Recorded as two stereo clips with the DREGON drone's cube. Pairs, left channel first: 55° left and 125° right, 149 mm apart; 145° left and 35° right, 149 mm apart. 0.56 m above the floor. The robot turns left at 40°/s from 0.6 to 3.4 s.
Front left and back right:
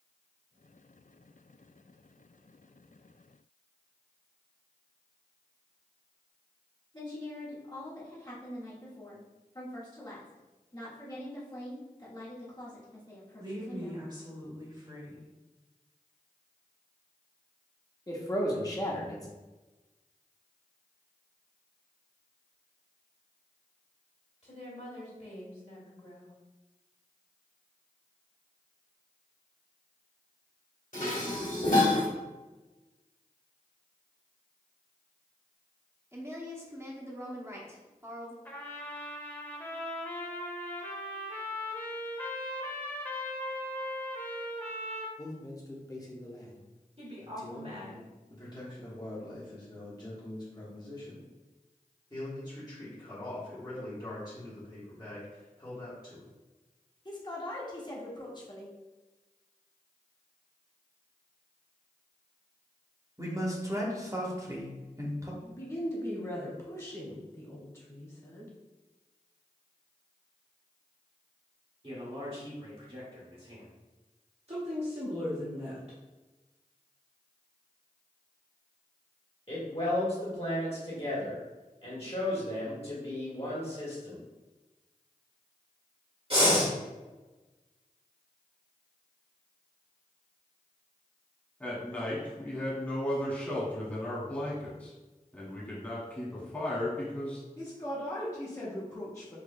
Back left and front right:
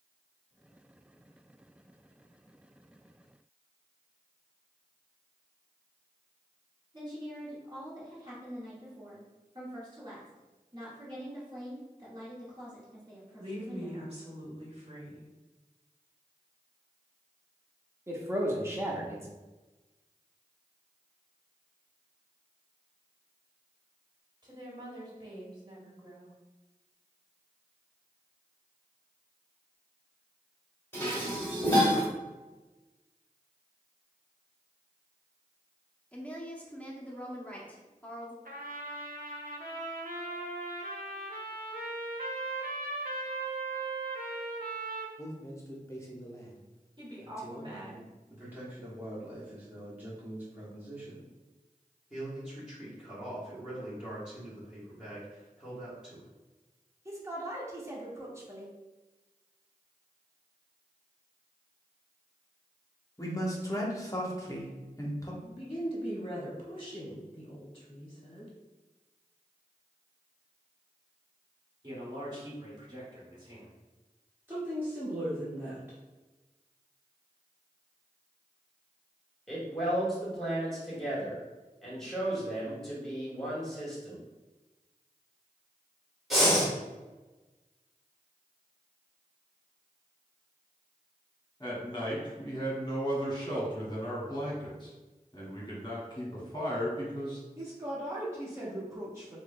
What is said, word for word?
Then she narrated all that had happened the night before, from first to last, not forgetting the flame that lighted the closet as they approached the Leave me window. absolutely free. It froze and shattered its To their mothers babes never grow. Emilius commanded the Roman rite, borrowed Both men stood facing the land. He'd be awful Until mad. The protection of wildlife is now a gentleman's proposition. Feeling its retreat cut off, it readily darts into the paper bag held out to it. He's got out, he said reproachfully. We must tread softly and talk. You begin to be rather pushing, the old tree said. He had a large heat ray projector in his hand. Something simpler than that. It welds the planets together and shows them to be one system. At night, we had no other shelter than our blankets, and we could not keep a fire because... He's got out, he said reproachfully.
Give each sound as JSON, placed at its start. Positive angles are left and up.
{"t": 6.9, "sound": "a woman speaking", "azimuth_deg": 10, "distance_m": 1.1}
{"t": 13.4, "sound": "a woman speaking", "azimuth_deg": -70, "distance_m": 1.5}
{"t": 18.1, "sound": "a man speaking", "azimuth_deg": 20, "distance_m": 0.8}
{"t": 24.4, "sound": "a woman speaking", "azimuth_deg": 20, "distance_m": 1.7}
{"t": 30.9, "sound": "dishes clattering", "azimuth_deg": 70, "distance_m": 1.4}
{"t": 36.1, "sound": "a woman speaking", "azimuth_deg": -155, "distance_m": 0.6}
{"t": 38.5, "sound": "a trumpet", "azimuth_deg": -20, "distance_m": 0.6}
{"t": 45.2, "sound": "a man speaking", "azimuth_deg": 95, "distance_m": 0.8}
{"t": 47.0, "sound": "a woman speaking", "azimuth_deg": -85, "distance_m": 1.3}
{"t": 48.3, "sound": "a man speaking", "azimuth_deg": 30, "distance_m": 1.0}
{"t": 52.1, "sound": "a man speaking", "azimuth_deg": 40, "distance_m": 1.3}
{"t": 57.0, "sound": "a woman speaking", "azimuth_deg": 20, "distance_m": 0.8}
{"t": 63.2, "sound": "a man speaking", "azimuth_deg": -170, "distance_m": 0.8}
{"t": 65.4, "sound": "a woman speaking", "azimuth_deg": 110, "distance_m": 1.0}
{"t": 71.8, "sound": "a man speaking", "azimuth_deg": -85, "distance_m": 1.6}
{"t": 74.5, "sound": "a woman speaking", "azimuth_deg": -105, "distance_m": 0.9}
{"t": 79.5, "sound": "a man speaking", "azimuth_deg": 60, "distance_m": 1.5}
{"t": 86.3, "sound": "breathing", "azimuth_deg": -120, "distance_m": 1.5}
{"t": 91.6, "sound": "a man speaking", "azimuth_deg": 125, "distance_m": 1.2}
{"t": 97.6, "sound": "a woman speaking", "azimuth_deg": 15, "distance_m": 0.7}